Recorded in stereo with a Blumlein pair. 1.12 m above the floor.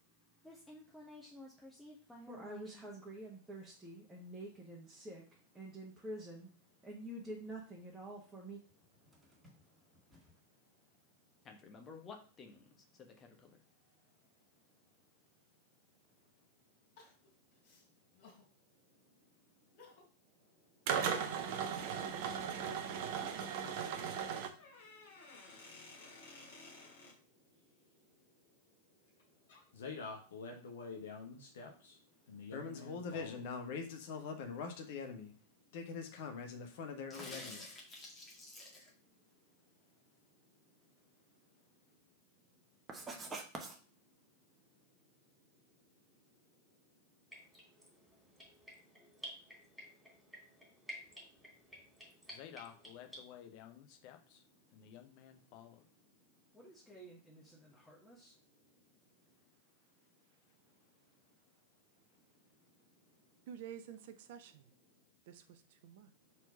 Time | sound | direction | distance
0.4 | a woman speaking | 5° left | 1.1 m
2.3 | a woman speaking | 10° right | 1.5 m
8.7 | a cupboard door | 15° right | 3 m
11.4 | a man speaking | 25° left | 1.3 m
17.0 | crying | 50° left | 2.5 m
20.9 | a drill | 45° right | 0.8 m
24.6 | a squeak | 55° left | 2 m
29.7 | a man speaking | 60° left | 1.0 m
32.5 | a man speaking | 50° left | 1.3 m
37.1 | a crack | 20° left | 1.9 m
42.9 | writing | 20° right | 1.0 m
47.3 | dripping | straight ahead | 3 m
52.3 | a man speaking | 45° left | 1.0 m
56.5 | a man speaking | 5° left | 1.7 m
63.5 | a woman speaking | 50° right | 0.7 m